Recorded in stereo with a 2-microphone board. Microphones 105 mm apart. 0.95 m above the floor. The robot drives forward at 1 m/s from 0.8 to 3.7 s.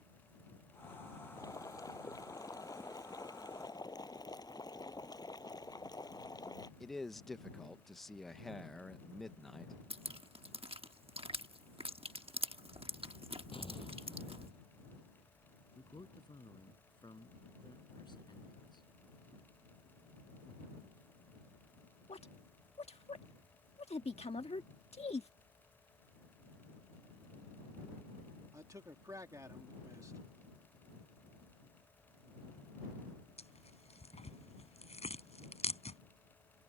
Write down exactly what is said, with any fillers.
It is difficult to see a hare at midnight. We quote the following from third-person evidence. What? What? What? What had become of her teeth? I took a crack at him, missed.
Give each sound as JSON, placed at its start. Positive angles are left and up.
{"t": 1.3, "sound": "boiling", "side_deg": 35}
{"t": 6.8, "sound": "a man speaking", "side_deg": 5}
{"t": 9.9, "sound": "dripping", "side_deg": -65}
{"t": 13.5, "sound": "an explosion", "side_deg": 55}
{"t": 15.8, "sound": "a man speaking", "side_deg": 45}
{"t": 22.1, "sound": "a woman speaking", "side_deg": 80}
{"t": 28.5, "sound": "a man speaking", "side_deg": -30}
{"t": 33.4, "sound": "tearing paper", "side_deg": 85}